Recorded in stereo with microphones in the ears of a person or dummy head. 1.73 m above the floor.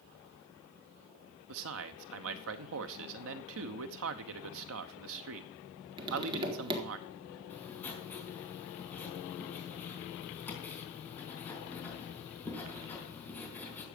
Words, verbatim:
Besides, I might frighten horses, and then, too, it's hard to get a good start from the street. I'll leave it in some barn.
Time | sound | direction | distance
1.5 | a man speaking | 75° right (ahead or behind) | 1.0 m
6.0 | tapping | 20° right (ahead or behind) | 1.5 m
7.5 | writing | 15° left (ahead or behind) | 4 m